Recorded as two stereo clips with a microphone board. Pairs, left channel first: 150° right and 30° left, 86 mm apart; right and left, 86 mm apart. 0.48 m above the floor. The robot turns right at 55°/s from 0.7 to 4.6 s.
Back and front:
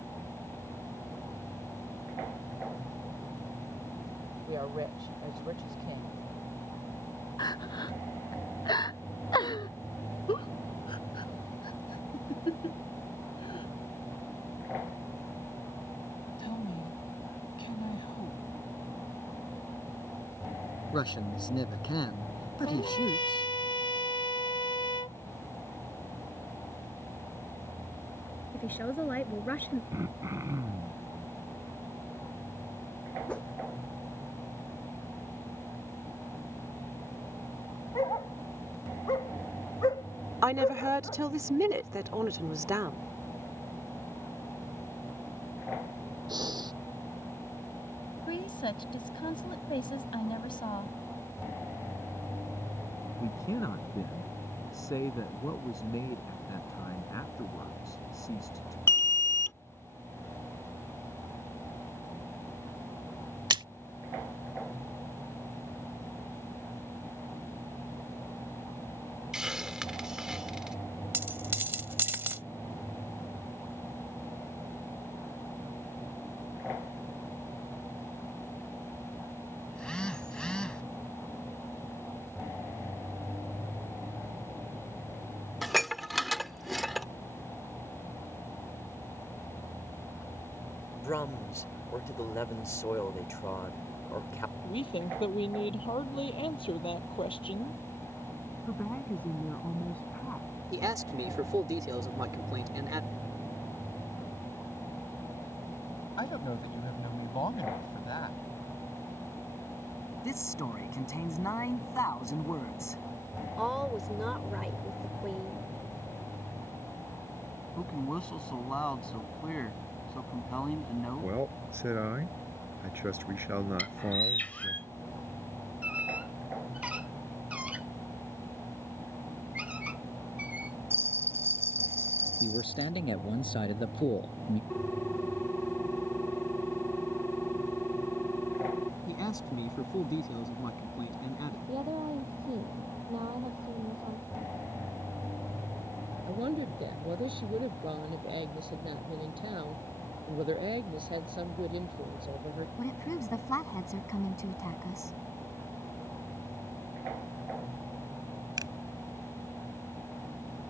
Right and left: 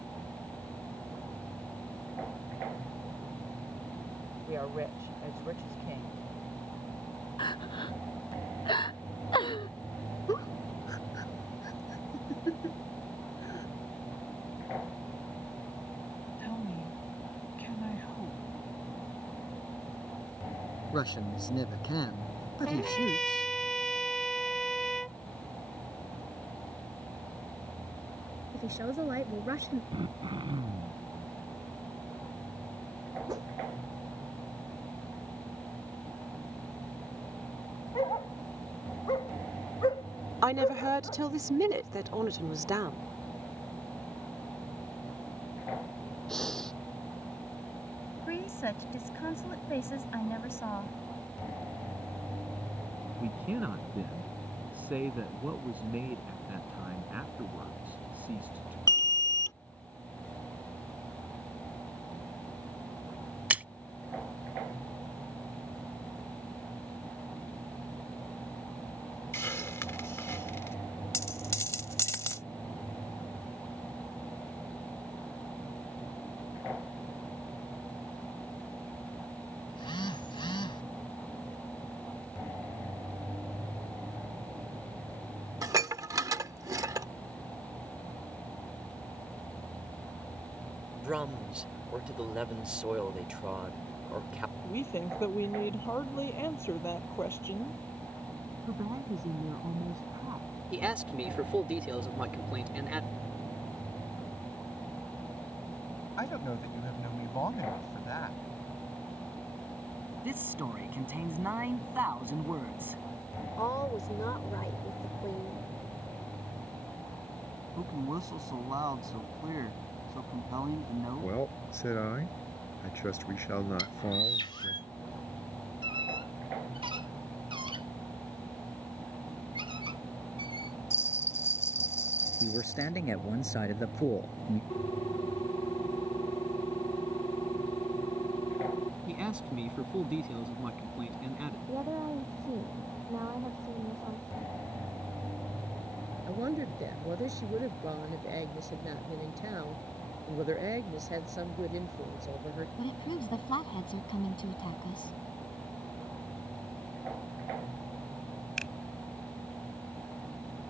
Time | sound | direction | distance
4.5 | a woman speaking | 35° left | ?
7.4 | crying | 115° right | ?
10.3 | a giggle | 135° right | ?
16.4 | a woman speaking | 160° right | ?
20.9 | a man speaking | 125° right | ?
22.7 | a trumpet | 175° right | ?
28.5 | a woman speaking | 140° left | ?
29.9 | throat clearing | 80° left | ?
33.3 | a whoosh | 135° left | ?
38.0 | a dog barking | 115° right | ?
40.4 | a woman speaking | 65° left | ?
46.3 | breathing | 5° right | ?
48.3 | a woman speaking | 150° right | ?
53.2 | a man speaking | 160° left | ?
58.9 | an alarm | 110° right | ?
63.5 | a splash | 20° left | ?
69.3 | a hiss | 50° right | ?
71.1 | a dropped coin | 35° right | ?
79.7 | a phone buzzing | 70° right | ?
85.6 | dishes clattering | 120° left | ?
91.0 | a man speaking | 165° left | ?
94.6 | a woman speaking | 150° right | ?
98.7 | a woman speaking | 140° left | ?
100.7 | a man speaking | 20° left | ?
106.2 | a man speaking | 135° right | ?
110.2 | a man speaking | 155° left | ?
113.6 | a woman speaking | 55° right | ?
117.8 | a man speaking | 135° left | ?
121.2 | a man speaking | 30° right | ?
123.8 | a bird | 80° right | ?
125.8 | a squeak | 105° left | ?
130.9 | a bell | 30° right | ?
132.4 | a man speaking | 145° right | ?
134.7 | a ringtone | 80° right | ?
139.1 | a man speaking | 165° left | ?
141.7 | a woman speaking | 35° left | ?
146.3 | a woman speaking | 45° left | ?
152.8 | a woman speaking | 95° right | ?
158.6 | a finger snap | 10° right | ?